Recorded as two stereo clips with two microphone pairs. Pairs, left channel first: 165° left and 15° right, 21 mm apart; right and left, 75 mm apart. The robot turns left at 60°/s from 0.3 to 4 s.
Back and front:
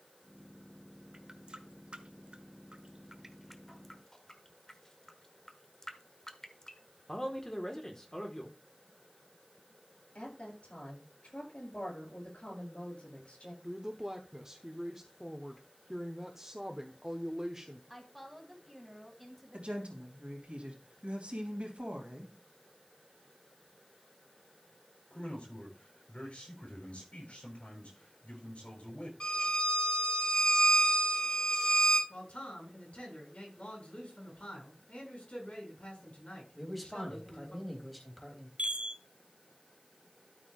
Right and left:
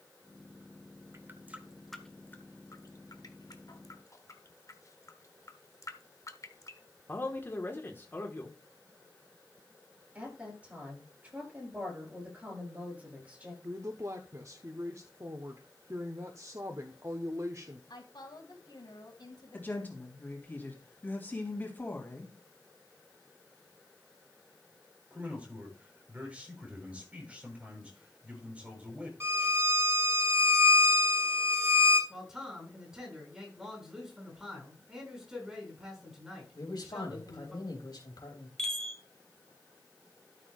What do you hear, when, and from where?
1.1 s a running tap: 45° left, 1.2 m; by 6.8 s 125° right, 1.2 m
7.1 s a man speaking: 135° right, 1.7 m
10.2 s a woman speaking: 160° left, 8.5 m
13.6 s a woman speaking: 60° left, 1.0 m
17.9 s a woman speaking: 105° right, 3 m
19.5 s a woman speaking: 25° right, 3 m
25.1 s a man speaking: 165° left, 8.5 m
29.2 s a violin: 140° left, 2.5 m
32.1 s a man speaking: 175° left, 7.5 m
36.5 s a man speaking: 100° right, 3.5 m
38.6 s a chime: 5° right, 1.5 m